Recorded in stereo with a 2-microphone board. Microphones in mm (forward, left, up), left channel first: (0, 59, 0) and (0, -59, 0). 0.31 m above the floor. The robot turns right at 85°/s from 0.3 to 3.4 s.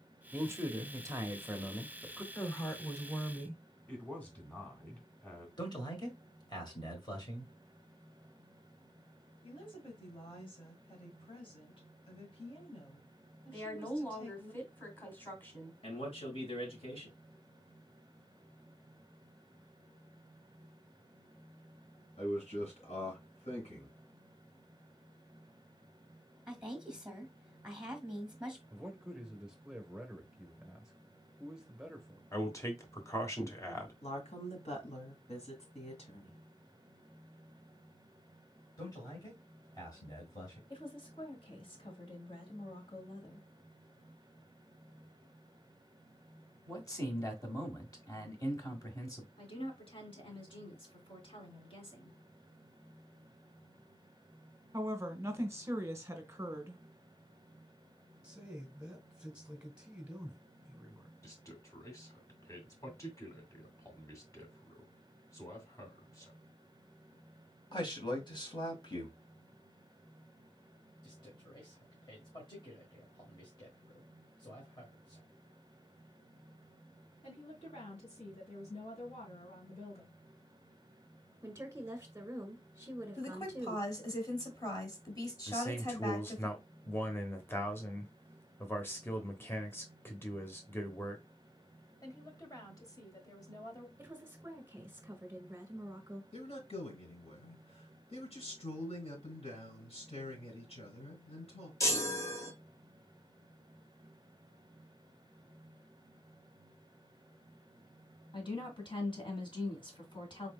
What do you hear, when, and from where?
0.3 s a man speaking: 15° right (ahead or behind), 0.9 m; by 2.2 s 10° left (ahead or behind), 0.9 m
2.4 s a woman speaking: 25° left (ahead or behind), 1.3 m; by 3.6 s 10° left (ahead or behind), 1.3 m
3.9 s a man speaking: 20° left (ahead or behind), 1.8 m
5.6 s a man speaking: 35° left (ahead or behind), 1.6 m
9.4 s a woman speaking: 45° left (ahead or behind), 1.9 m
13.5 s a woman speaking: 15° left (ahead or behind), 2 m
15.8 s a man speaking: 55° left (ahead or behind), 3 m
22.2 s a man speaking: 65° left (ahead or behind), 3 m
26.5 s a woman speaking: 10° right (ahead or behind), 1.6 m
28.7 s a man speaking: 5° right (ahead or behind), 0.9 m
32.3 s a man speaking: 25° left (ahead or behind), 1.2 m
34.0 s a woman speaking: 60° left (ahead or behind), 2 m
38.8 s a man speaking: 35° left (ahead or behind), 2 m
40.7 s a woman speaking: 45° left (ahead or behind), 1.7 m
46.7 s a man speaking: 30° left (ahead or behind), 1.5 m
49.4 s a woman speaking: 50° left (ahead or behind), 2.5 m
54.7 s a woman speaking: 25° right (ahead or behind), 1.1 m
58.2 s a man speaking: 10° right (ahead or behind), 2 m
61.2 s a man speaking: 25° left (ahead or behind), 2 m
67.7 s a man speaking: 40° left (ahead or behind), 1.7 m
71.0 s a man speaking: 40° left (ahead or behind), 1.8 m
77.2 s a woman speaking: 65° left (ahead or behind), 2.5 m
81.4 s a woman speaking: 20° right (ahead or behind), 1.3 m
83.2 s a woman speaking: 35° left (ahead or behind), 1.8 m
85.5 s a man speaking: 20° left (ahead or behind), 0.9 m
92.0 s a woman speaking: 30° left (ahead or behind), 1.5 m
94.0 s a woman speaking: 20° right (ahead or behind), 1.4 m
96.3 s a man speaking: 60° left (ahead or behind), 3.5 m
101.8 s a chime: 25° left (ahead or behind), 1.2 m
108.3 s a woman speaking: 45° left (ahead or behind), 2 m